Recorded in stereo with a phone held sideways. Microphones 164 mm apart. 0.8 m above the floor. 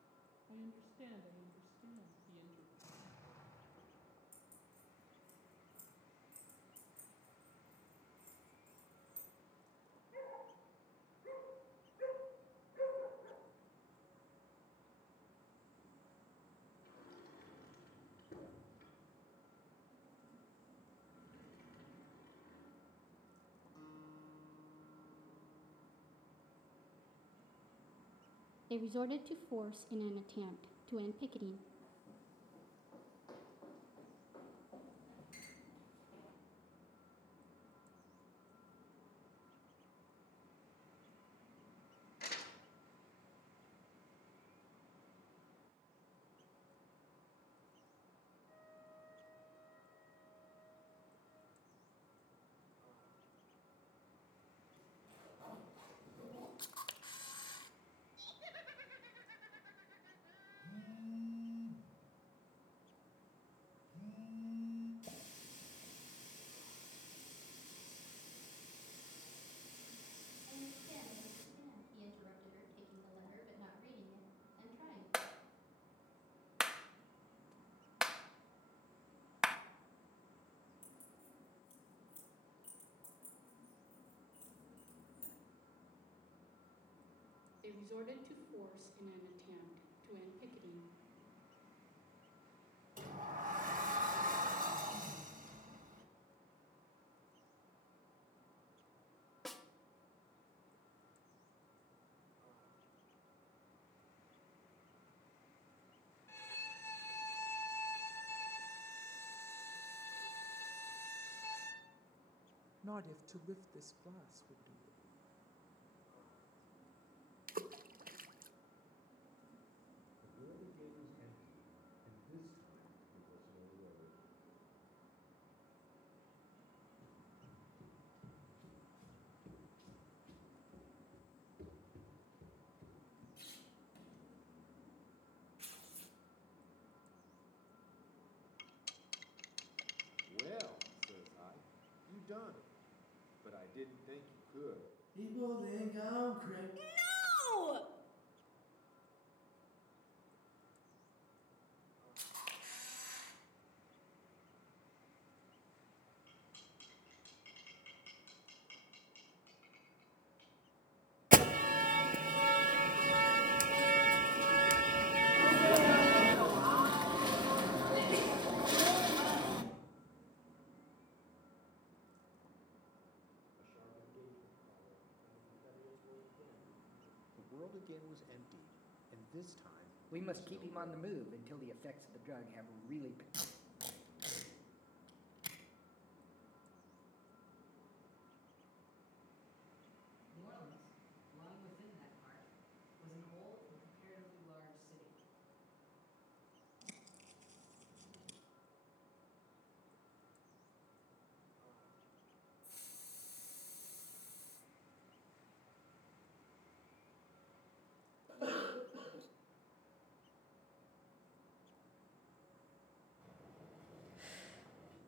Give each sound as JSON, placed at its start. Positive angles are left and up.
{"t": 0.5, "sound": "a woman speaking", "side_deg": -40, "distance_m": 1.4}
{"t": 2.8, "sound": "an explosion", "side_deg": 20, "distance_m": 2.0}
{"t": 4.3, "sound": "keys jangling", "side_deg": -30, "distance_m": 5.0}
{"t": 10.1, "sound": "a dog barking", "side_deg": 75, "distance_m": 5.0}
{"t": 16.8, "sound": "a sliding door", "side_deg": 75, "distance_m": 5.5}
{"t": 23.8, "sound": "a guitar", "side_deg": 25, "distance_m": 4.0}
{"t": 28.7, "sound": "a woman speaking", "side_deg": -30, "distance_m": 0.5}
{"t": 31.8, "sound": "footsteps", "side_deg": 15, "distance_m": 2.0}
{"t": 35.3, "sound": "a clink", "side_deg": 60, "distance_m": 5.5}
{"t": 42.2, "sound": "crumpling", "side_deg": 70, "distance_m": 2.5}
{"t": 48.5, "sound": "a flute", "side_deg": 0, "distance_m": 5.5}
{"t": 54.7, "sound": "a zipper", "side_deg": -30, "distance_m": 4.5}
{"t": 56.6, "sound": "a camera shutter", "side_deg": 30, "distance_m": 0.9}
{"t": 58.2, "sound": "laughter", "side_deg": -20, "distance_m": 1.4}
{"t": 60.6, "sound": "a phone buzzing", "side_deg": 45, "distance_m": 3.5}
{"t": 65.0, "sound": "a running tap", "side_deg": 50, "distance_m": 2.0}
{"t": 70.5, "sound": "a woman speaking", "side_deg": -40, "distance_m": 7.5}
{"t": 75.1, "sound": "a clap", "side_deg": -5, "distance_m": 0.9}
{"t": 80.8, "sound": "keys jangling", "side_deg": 35, "distance_m": 7.5}
{"t": 87.6, "sound": "a woman speaking", "side_deg": -75, "distance_m": 3.0}
{"t": 93.0, "sound": "a sliding door", "side_deg": -55, "distance_m": 1.8}
{"t": 99.5, "sound": "a snare drum", "side_deg": 0, "distance_m": 1.2}
{"t": 106.3, "sound": "a violin", "side_deg": 15, "distance_m": 1.2}
{"t": 112.8, "sound": "a woman speaking", "side_deg": -20, "distance_m": 0.8}
{"t": 117.5, "sound": "a splash", "side_deg": -60, "distance_m": 0.5}
{"t": 120.2, "sound": "a man speaking", "side_deg": -70, "distance_m": 3.5}
{"t": 127.0, "sound": "running footsteps", "side_deg": -40, "distance_m": 4.5}
{"t": 133.4, "sound": "a squeak", "side_deg": 85, "distance_m": 3.5}
{"t": 135.6, "sound": "tearing paper", "side_deg": -40, "distance_m": 1.5}
{"t": 138.6, "sound": "cutlery clinking", "side_deg": 70, "distance_m": 0.5}
{"t": 140.3, "sound": "a man speaking", "side_deg": -25, "distance_m": 1.1}
{"t": 145.2, "sound": "singing", "side_deg": -55, "distance_m": 5.0}
{"t": 146.8, "sound": "a shout", "side_deg": 50, "distance_m": 1.2}
{"t": 152.2, "sound": "a camera shutter", "side_deg": -60, "distance_m": 3.5}
{"t": 156.3, "sound": "cutlery clinking", "side_deg": 10, "distance_m": 6.5}
{"t": 161.3, "sound": "an alarm", "side_deg": -55, "distance_m": 0.5}
{"t": 165.4, "sound": "a sneeze", "side_deg": -25, "distance_m": 1.7}
{"t": 173.6, "sound": "a man speaking", "side_deg": -55, "distance_m": 2.5}
{"t": 177.4, "sound": "a man speaking", "side_deg": -25, "distance_m": 1.0}
{"t": 180.1, "sound": "a man speaking", "side_deg": -10, "distance_m": 1.1}
{"t": 183.3, "sound": "tape being pulled", "side_deg": -30, "distance_m": 1.5}
{"t": 190.3, "sound": "a man speaking", "side_deg": 5, "distance_m": 9.5}
{"t": 196.8, "sound": "a bird", "side_deg": -50, "distance_m": 1.5}
{"t": 202.6, "sound": "a hiss", "side_deg": 80, "distance_m": 0.9}
{"t": 208.3, "sound": "a cough", "side_deg": -35, "distance_m": 0.8}
{"t": 213.2, "sound": "breathing", "side_deg": -10, "distance_m": 3.0}